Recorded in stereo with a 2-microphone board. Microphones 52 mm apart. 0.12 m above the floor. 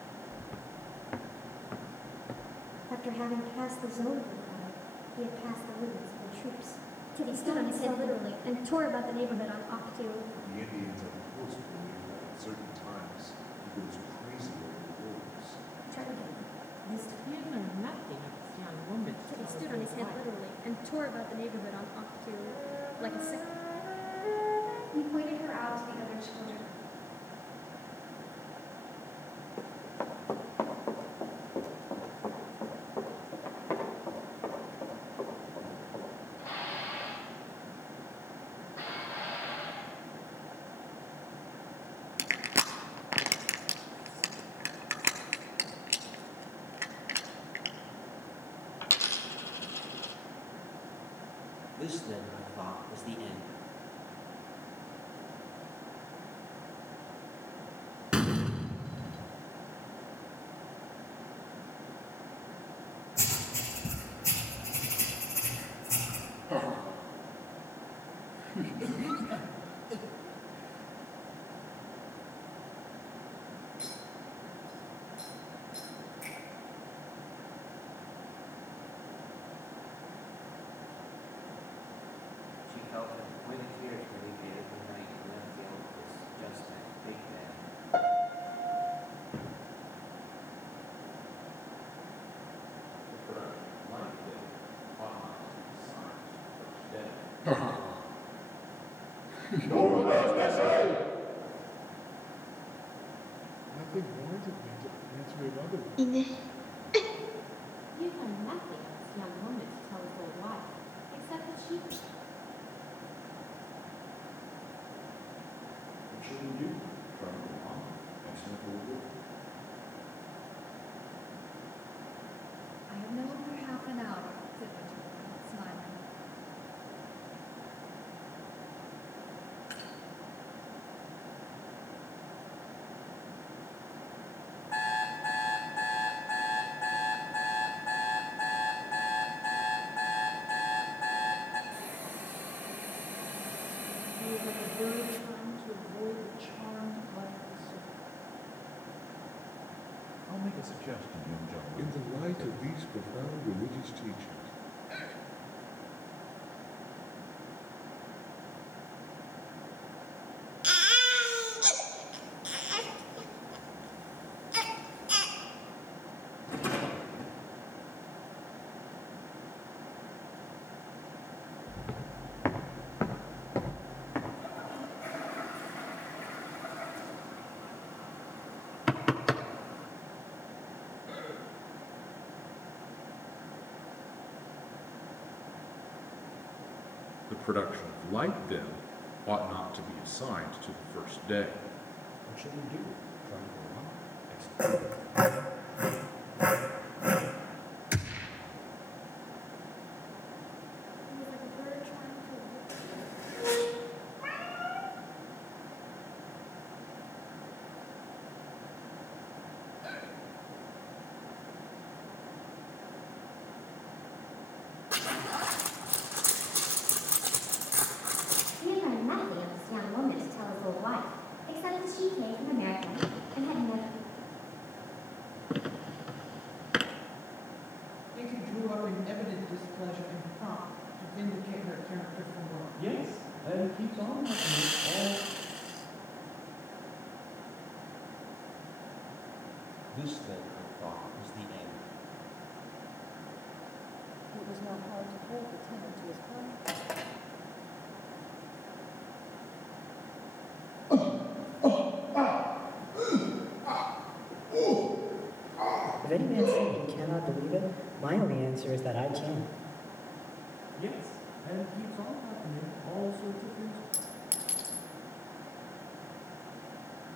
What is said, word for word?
After having passed the zone of the cloud, he had passed the limits of the troops. Tibby stood on his head literally and tore about the neighborhood on Octu. The Indians on the coast believed that at certain times he goes crazy over the wolves. Try to get him. He had learned nothing of this young woman. Tibby stood on his head literally and tore about the neighborhood on Octu like a sick. He pointed her out to the other children. This, then, I thought, was the end. Felt that when the tears really made the night in Renfield was just that big man. But I like that Hotmouse science was dead. No one else can say! Nothing warranted me to answer him otherwise. You learned nothing of this young woman to tell his old wife, except that she was. What should we do? Try to go on and sniff a little? I have known for half an hour, said Winterbourne, smiling. He was like a bird trying to avoid the charmed light of the soul. I'll make a suggestion, young gentleman. In the light of these profound religious teachings, the production of light, then, ought not to be assigned to the first day. What should we do? Try to go on? She came from America and had never. Think you drew her in evident displeasure and prompt to vindicate her character from wrong? Yes, and keeps on happening all. This, then, I thought, was the end. It was not hard to hold the tenant to his contract. If any man says he cannot believe it, my only answer is that I can. Yes, and it keeps on happening, all sorts of things.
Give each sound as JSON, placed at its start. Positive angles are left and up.
{"t": 0.3, "sound": "footsteps", "side_deg": 15, "distance_m": 0.8}
{"t": 2.9, "sound": "a woman speaking", "side_deg": -10, "distance_m": 4.0}
{"t": 7.2, "sound": "a woman speaking", "side_deg": -30, "distance_m": 1.3}
{"t": 10.3, "sound": "a man speaking", "side_deg": 0, "distance_m": 5.5}
{"t": 15.9, "sound": "a woman speaking", "side_deg": 55, "distance_m": 4.5}
{"t": 17.2, "sound": "a woman speaking", "side_deg": -35, "distance_m": 1.5}
{"t": 19.3, "sound": "a woman speaking", "side_deg": 30, "distance_m": 1.6}
{"t": 22.4, "sound": "a flute", "side_deg": 25, "distance_m": 1.6}
{"t": 24.9, "sound": "a woman speaking", "side_deg": 20, "distance_m": 7.0}
{"t": 29.6, "sound": "running footsteps", "side_deg": 35, "distance_m": 1.5}
{"t": 36.4, "sound": "dishes clattering", "side_deg": 65, "distance_m": 3.0}
{"t": 42.2, "sound": "crushing", "side_deg": -65, "distance_m": 0.7}
{"t": 48.8, "sound": "a dropped coin", "side_deg": 60, "distance_m": 0.8}
{"t": 51.8, "sound": "a man speaking", "side_deg": -5, "distance_m": 3.0}
{"t": 58.1, "sound": "a door slam", "side_deg": -20, "distance_m": 0.7}
{"t": 63.2, "sound": "writing", "side_deg": 80, "distance_m": 5.5}
{"t": 66.5, "sound": "laughter", "side_deg": -30, "distance_m": 2.0}
{"t": 68.8, "sound": "a cough", "side_deg": -10, "distance_m": 2.5}
{"t": 73.8, "sound": "a clink", "side_deg": -20, "distance_m": 5.5}
{"t": 76.2, "sound": "a finger snap", "side_deg": 5, "distance_m": 4.5}
{"t": 82.7, "sound": "a man speaking", "side_deg": 70, "distance_m": 5.5}
{"t": 87.9, "sound": "a piano", "side_deg": 75, "distance_m": 2.5}
{"t": 89.3, "sound": "a thud", "side_deg": 45, "distance_m": 3.0}
{"t": 93.1, "sound": "a man speaking", "side_deg": 0, "distance_m": 4.5}
{"t": 97.5, "sound": "laughter", "side_deg": 20, "distance_m": 2.0}
{"t": 99.7, "sound": "a shout", "side_deg": 55, "distance_m": 3.0}
{"t": 103.7, "sound": "a man speaking", "side_deg": -10, "distance_m": 1.9}
{"t": 106.0, "sound": "laughter", "side_deg": 0, "distance_m": 1.8}
{"t": 107.9, "sound": "a woman speaking", "side_deg": 40, "distance_m": 4.0}
{"t": 111.9, "sound": "a clunk", "side_deg": -55, "distance_m": 1.6}
{"t": 116.1, "sound": "a man speaking", "side_deg": 45, "distance_m": 8.0}
{"t": 122.9, "sound": "a woman speaking", "side_deg": -15, "distance_m": 2.5}
{"t": 129.7, "sound": "dripping", "side_deg": 80, "distance_m": 4.5}
{"t": 134.7, "sound": "an alarm clock", "side_deg": 80, "distance_m": 4.5}
{"t": 141.7, "sound": "a hiss", "side_deg": -40, "distance_m": 1.5}
{"t": 144.2, "sound": "a woman speaking", "side_deg": 0, "distance_m": 4.0}
{"t": 150.3, "sound": "a man speaking", "side_deg": -35, "distance_m": 1.7}
{"t": 151.8, "sound": "a man speaking", "side_deg": -15, "distance_m": 1.9}
{"t": 154.9, "sound": "a man speaking", "side_deg": 0, "distance_m": 2.0}
{"t": 160.6, "sound": "a baby crying", "side_deg": -25, "distance_m": 1.3}
{"t": 166.5, "sound": "a rattle", "side_deg": 70, "distance_m": 4.5}
{"t": 171.7, "sound": "footsteps", "side_deg": 15, "distance_m": 1.7}
{"t": 174.3, "sound": "a toilet flushing", "side_deg": 55, "distance_m": 4.0}
{"t": 178.9, "sound": "knocking", "side_deg": 5, "distance_m": 0.8}
{"t": 181.1, "sound": "a man speaking", "side_deg": 25, "distance_m": 3.0}
{"t": 187.3, "sound": "a man speaking", "side_deg": 35, "distance_m": 1.4}
{"t": 192.3, "sound": "a man speaking", "side_deg": -30, "distance_m": 3.0}
{"t": 194.6, "sound": "sawing", "side_deg": -25, "distance_m": 1.7}
{"t": 197.9, "sound": "a gunshot", "side_deg": -35, "distance_m": 2.0}
{"t": 201.1, "sound": "a woman speaking", "side_deg": 40, "distance_m": 3.0}
{"t": 202.7, "sound": "a squeak", "side_deg": 70, "distance_m": 4.5}
{"t": 204.2, "sound": "a cat meowing", "side_deg": 0, "distance_m": 6.5}
{"t": 209.8, "sound": "a man speaking", "side_deg": -15, "distance_m": 4.0}
{"t": 214.9, "sound": "a zipper", "side_deg": -50, "distance_m": 1.9}
{"t": 218.6, "sound": "a woman speaking", "side_deg": 75, "distance_m": 7.0}
{"t": 222.8, "sound": "a drawer", "side_deg": -15, "distance_m": 0.7}
{"t": 228.2, "sound": "a woman speaking", "side_deg": 10, "distance_m": 5.0}
{"t": 232.8, "sound": "a woman speaking", "side_deg": -20, "distance_m": 4.0}
{"t": 234.2, "sound": "sawing", "side_deg": -15, "distance_m": 1.6}
{"t": 239.9, "sound": "a man speaking", "side_deg": -20, "distance_m": 3.0}
{"t": 244.3, "sound": "a woman speaking", "side_deg": -15, "distance_m": 2.5}
{"t": 246.7, "sound": "a drawer", "side_deg": -5, "distance_m": 2.5}
{"t": 250.9, "sound": "a shout", "side_deg": 70, "distance_m": 4.5}
{"t": 256.0, "sound": "a man speaking", "side_deg": -10, "distance_m": 3.0}
{"t": 260.8, "sound": "a woman speaking", "side_deg": 50, "distance_m": 4.5}
{"t": 263.9, "sound": "a clink", "side_deg": -45, "distance_m": 1.6}